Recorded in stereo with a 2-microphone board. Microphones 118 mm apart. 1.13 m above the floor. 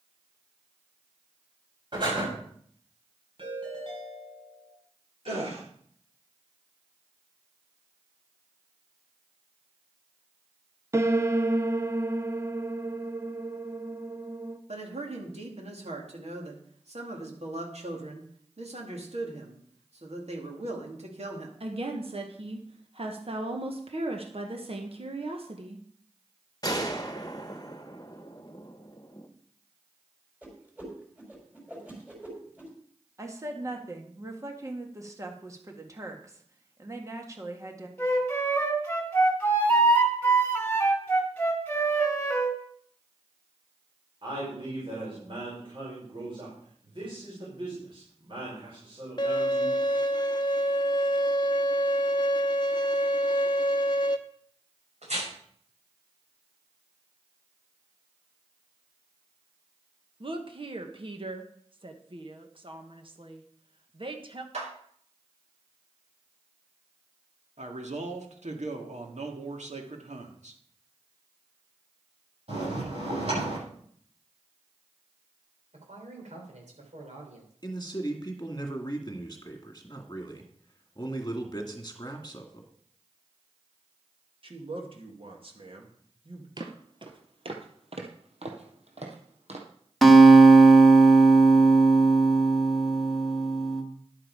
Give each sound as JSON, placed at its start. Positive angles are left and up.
{"t": 1.9, "sound": "breathing", "side_deg": -40, "distance_m": 4.5}
{"t": 3.4, "sound": "a ringtone", "side_deg": -45, "distance_m": 5.5}
{"t": 5.2, "sound": "a gasp", "side_deg": -60, "distance_m": 4.0}
{"t": 10.9, "sound": "a piano", "side_deg": -25, "distance_m": 0.8}
{"t": 14.7, "sound": "a man speaking", "side_deg": -65, "distance_m": 2.5}
{"t": 21.6, "sound": "a woman speaking", "side_deg": -55, "distance_m": 1.2}
{"t": 26.6, "sound": "a gunshot", "side_deg": 30, "distance_m": 1.1}
{"t": 30.4, "sound": "a whoosh", "side_deg": -15, "distance_m": 4.5}
{"t": 33.2, "sound": "a woman speaking", "side_deg": -25, "distance_m": 1.7}
{"t": 38.0, "sound": "a flute", "side_deg": 15, "distance_m": 2.0}
{"t": 44.2, "sound": "a man speaking", "side_deg": -45, "distance_m": 5.0}
{"t": 49.2, "sound": "a violin", "side_deg": 40, "distance_m": 0.7}
{"t": 55.0, "sound": "tearing paper", "side_deg": -75, "distance_m": 6.5}
{"t": 60.2, "sound": "a woman speaking", "side_deg": -50, "distance_m": 1.4}
{"t": 64.5, "sound": "a clap", "side_deg": -65, "distance_m": 5.5}
{"t": 67.6, "sound": "a man speaking", "side_deg": -80, "distance_m": 1.9}
{"t": 72.5, "sound": "a bell", "side_deg": -60, "distance_m": 8.5}
{"t": 75.7, "sound": "a man speaking", "side_deg": -85, "distance_m": 3.5}
{"t": 77.6, "sound": "a man speaking", "side_deg": 35, "distance_m": 2.0}
{"t": 84.4, "sound": "a man speaking", "side_deg": -50, "distance_m": 2.0}
{"t": 86.6, "sound": "footsteps", "side_deg": -40, "distance_m": 1.3}
{"t": 90.0, "sound": "a guitar", "side_deg": 0, "distance_m": 1.5}